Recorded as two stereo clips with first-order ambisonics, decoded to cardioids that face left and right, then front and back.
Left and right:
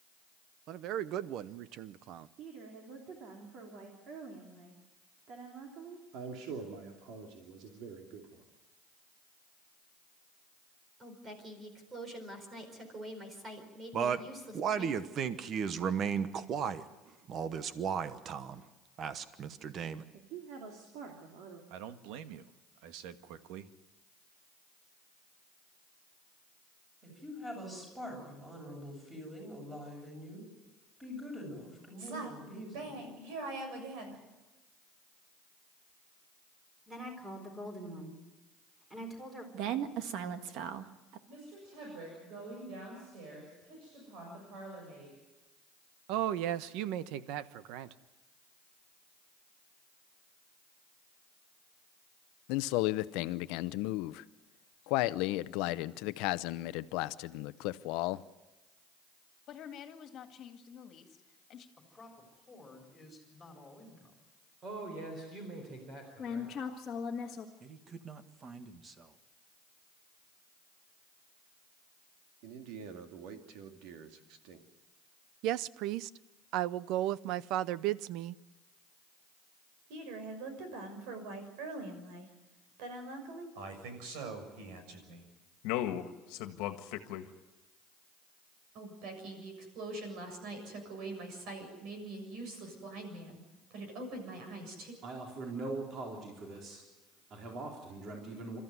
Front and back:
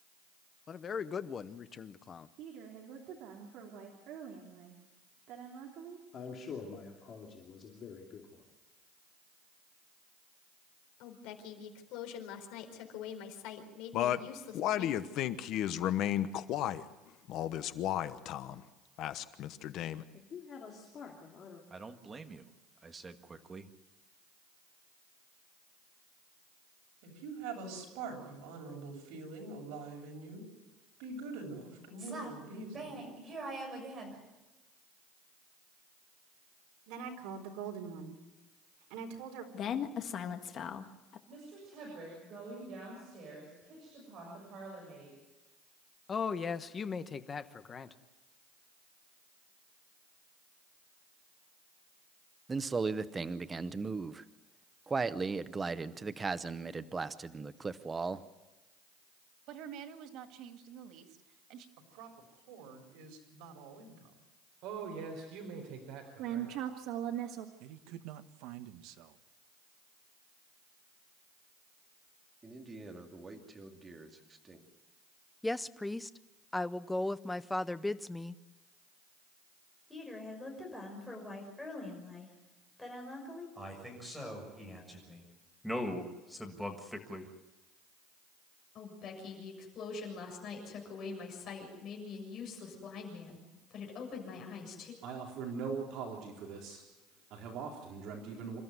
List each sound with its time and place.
0.7 s a man speaking: 60° right, 0.8 m
2.4 s a woman speaking: 140° right, 3 m
6.1 s a man speaking: 60° right, 2.5 m
11.0 s a woman speaking: 20° right, 4 m
13.9 s a man speaking: 35° right, 1.0 m
20.1 s a woman speaking: 60° right, 3 m
21.7 s a man speaking: 105° right, 1.4 m
27.0 s a woman speaking: 170° right, 8 m
32.0 s a woman speaking: 110° right, 6.5 m
36.9 s a woman speaking: 165° right, 4.5 m
39.5 s a woman speaking: 55° right, 1.8 m
41.3 s a woman speaking: 125° right, 7 m
46.1 s a man speaking: 70° right, 1.0 m
52.5 s a man speaking: 105° left, 0.7 m
59.5 s a woman speaking: 145° left, 2 m
61.8 s a man speaking: 175° left, 4.5 m
64.6 s a man speaking: 145° right, 4 m
66.2 s a woman speaking: 160° left, 1.7 m
67.6 s a man speaking: 155° right, 1.4 m
72.4 s a man speaking: 105° right, 2.5 m
75.4 s a woman speaking: 85° right, 0.6 m
79.9 s a woman speaking: 85° right, 6 m
83.5 s a man speaking: 90° right, 7 m
85.6 s a man speaking: 90° left, 1.6 m
88.8 s a woman speaking: 55° right, 7.5 m
95.0 s a man speaking: 140° right, 4 m